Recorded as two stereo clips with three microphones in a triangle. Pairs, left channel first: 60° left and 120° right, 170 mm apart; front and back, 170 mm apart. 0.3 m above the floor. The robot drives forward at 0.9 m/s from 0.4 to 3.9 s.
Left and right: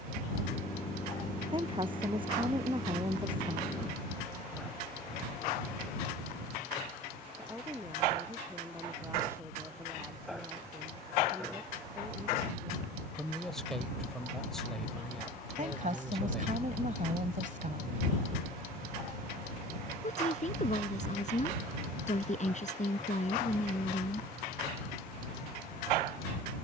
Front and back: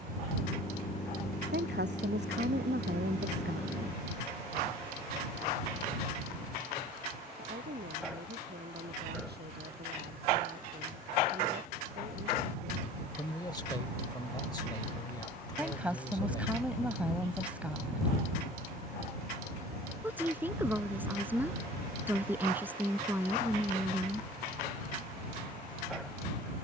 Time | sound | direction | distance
1.5 | a woman speaking | straight behind | ?
7.4 | a woman speaking | 165° left | ?
13.2 | a man speaking | 25° right | ?
15.6 | a woman speaking | 100° right | ?
20.0 | a woman speaking | 100° left | ?